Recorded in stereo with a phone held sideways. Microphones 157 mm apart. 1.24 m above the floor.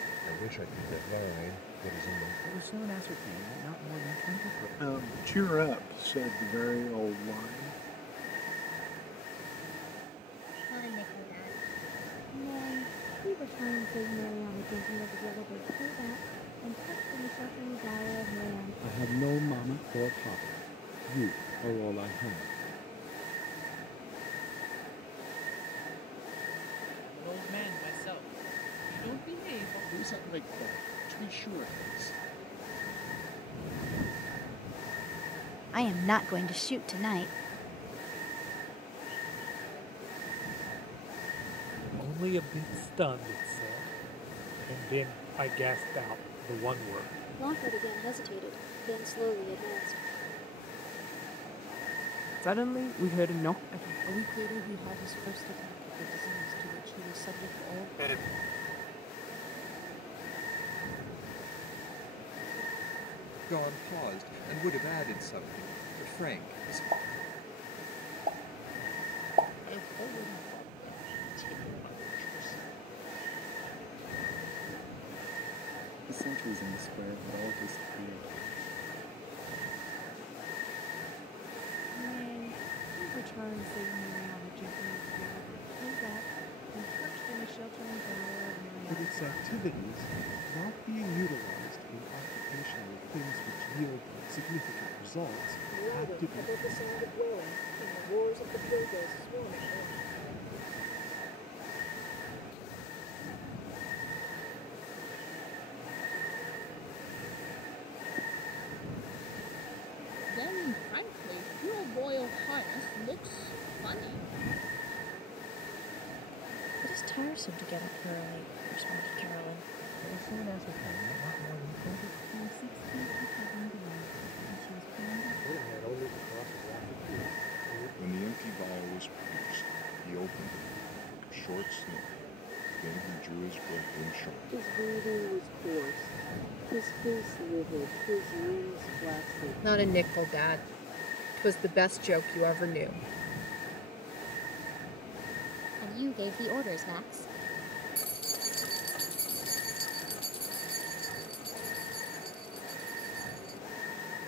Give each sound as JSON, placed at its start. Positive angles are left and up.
{"t": 0.2, "sound": "a man speaking", "side_deg": 85}
{"t": 2.4, "sound": "a man speaking", "side_deg": -15}
{"t": 4.8, "sound": "a man speaking", "side_deg": 20}
{"t": 10.7, "sound": "a woman speaking", "side_deg": 75}
{"t": 12.3, "sound": "a woman speaking", "side_deg": 20}
{"t": 18.8, "sound": "a man speaking", "side_deg": 45}
{"t": 27.0, "sound": "a woman speaking", "side_deg": 60}
{"t": 29.9, "sound": "a man speaking", "side_deg": 80}
{"t": 35.7, "sound": "a woman speaking", "side_deg": 5}
{"t": 42.0, "sound": "a man speaking", "side_deg": -35}
{"t": 47.4, "sound": "a woman speaking", "side_deg": 30}
{"t": 52.4, "sound": "a woman speaking", "side_deg": 15}
{"t": 54.1, "sound": "a woman speaking", "side_deg": -25}
{"t": 58.0, "sound": "a man speaking", "side_deg": 20}
{"t": 63.5, "sound": "a woman speaking", "side_deg": 75}
{"t": 66.9, "sound": "a pop", "side_deg": -55}
{"t": 69.7, "sound": "a man speaking", "side_deg": 50}
{"t": 76.1, "sound": "a man speaking", "side_deg": -75}
{"t": 82.0, "sound": "a woman speaking", "side_deg": 0}
{"t": 88.9, "sound": "a man speaking", "side_deg": 55}
{"t": 95.7, "sound": "a woman speaking", "side_deg": 60}
{"t": 110.3, "sound": "a woman speaking", "side_deg": 30}
{"t": 116.8, "sound": "a woman speaking", "side_deg": 55}
{"t": 120.0, "sound": "a man speaking", "side_deg": 20}
{"t": 122.3, "sound": "a woman speaking", "side_deg": 55}
{"t": 125.4, "sound": "a man speaking", "side_deg": 35}
{"t": 128.0, "sound": "a man speaking", "side_deg": 50}
{"t": 134.5, "sound": "a woman speaking", "side_deg": -25}
{"t": 139.6, "sound": "a woman speaking", "side_deg": 90}
{"t": 145.8, "sound": "a woman speaking", "side_deg": -20}
{"t": 148.0, "sound": "keys jangling", "side_deg": 35}